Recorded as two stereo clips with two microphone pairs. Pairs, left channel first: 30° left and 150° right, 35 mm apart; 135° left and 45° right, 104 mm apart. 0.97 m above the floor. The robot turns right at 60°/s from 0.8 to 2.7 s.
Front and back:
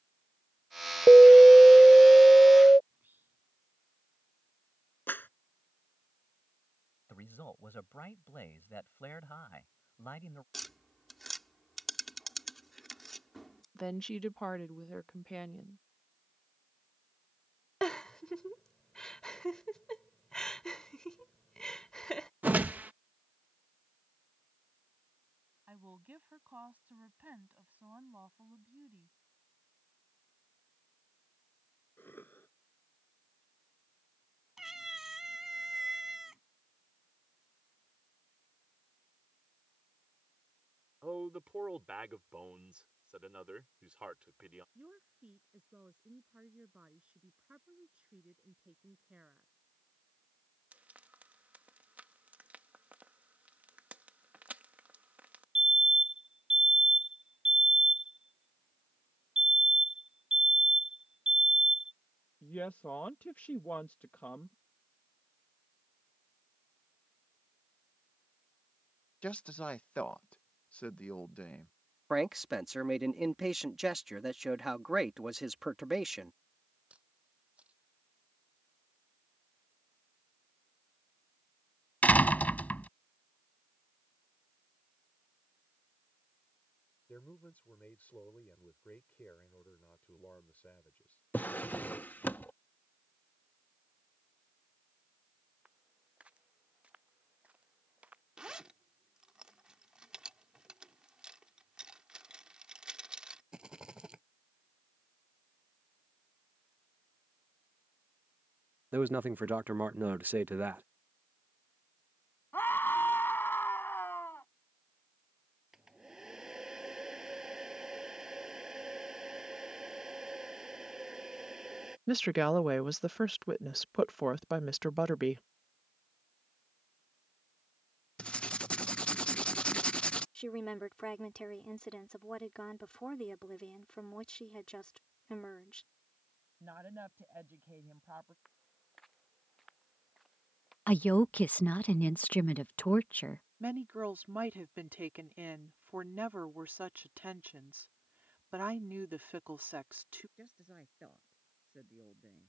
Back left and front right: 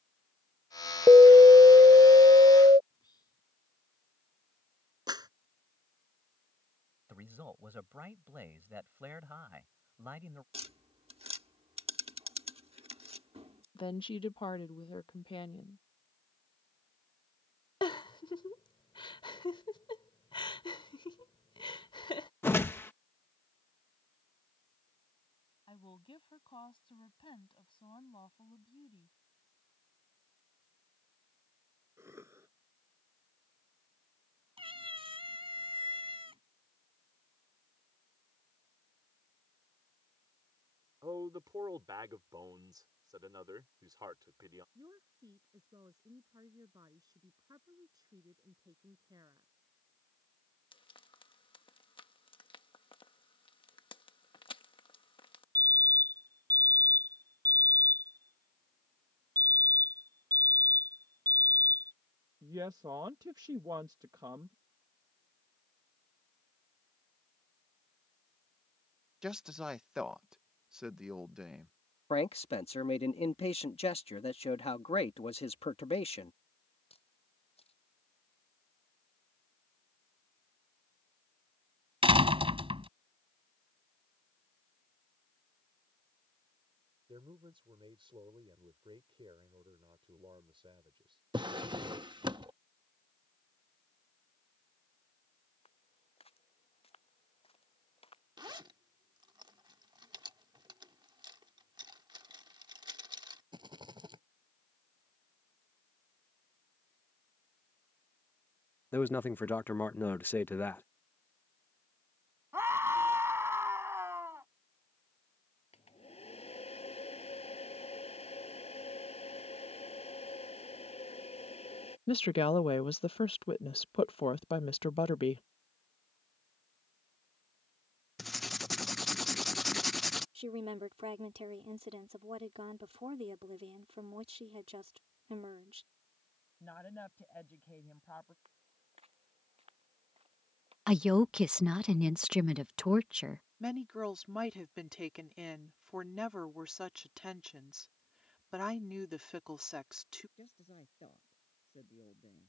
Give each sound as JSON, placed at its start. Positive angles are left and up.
{"t": 1.1, "sound": "an alarm", "azimuth_deg": -105}
{"t": 2.9, "sound": "whispering", "azimuth_deg": -175}
{"t": 5.1, "sound": "a clap", "azimuth_deg": 5}
{"t": 7.1, "sound": "a man speaking", "azimuth_deg": 25}
{"t": 10.5, "sound": "tapping", "azimuth_deg": -60}
{"t": 13.8, "sound": "a woman speaking", "azimuth_deg": 100}
{"t": 17.8, "sound": "a giggle", "azimuth_deg": 100}
{"t": 22.4, "sound": "a whoosh", "azimuth_deg": -165}
{"t": 25.7, "sound": "a woman speaking", "azimuth_deg": 170}
{"t": 32.0, "sound": "a cough", "azimuth_deg": 20}
{"t": 34.6, "sound": "a cat meowing", "azimuth_deg": -75}
{"t": 41.0, "sound": "a man speaking", "azimuth_deg": -95}
{"t": 44.8, "sound": "a woman speaking", "azimuth_deg": -95}
{"t": 50.7, "sound": "frying", "azimuth_deg": 165}
{"t": 55.5, "sound": "a fire alarm", "azimuth_deg": -90}
{"t": 62.4, "sound": "a woman speaking", "azimuth_deg": 0}
{"t": 69.2, "sound": "a man speaking", "azimuth_deg": 35}
{"t": 72.1, "sound": "a man speaking", "azimuth_deg": 125}
{"t": 76.9, "sound": "a camera shutter", "azimuth_deg": 150}
{"t": 82.0, "sound": "a door slam", "azimuth_deg": -15}
{"t": 87.1, "sound": "a man speaking", "azimuth_deg": -10}
{"t": 91.3, "sound": "a drawer", "azimuth_deg": 0}
{"t": 95.7, "sound": "footsteps", "azimuth_deg": 155}
{"t": 98.4, "sound": "a zipper", "azimuth_deg": -90}
{"t": 103.5, "sound": "a rattle", "azimuth_deg": -90}
{"t": 108.9, "sound": "a man speaking", "azimuth_deg": -160}
{"t": 112.5, "sound": "a scream", "azimuth_deg": 20}
{"t": 115.7, "sound": "a hair dryer", "azimuth_deg": 135}
{"t": 122.1, "sound": "a woman speaking", "azimuth_deg": 120}
{"t": 128.2, "sound": "writing", "azimuth_deg": 50}
{"t": 130.3, "sound": "a woman speaking", "azimuth_deg": -35}
{"t": 136.6, "sound": "a woman speaking", "azimuth_deg": -150}
{"t": 138.4, "sound": "footsteps", "azimuth_deg": -50}
{"t": 140.9, "sound": "a woman speaking", "azimuth_deg": 35}
{"t": 143.6, "sound": "a woman speaking", "azimuth_deg": -130}
{"t": 150.4, "sound": "a man speaking", "azimuth_deg": 145}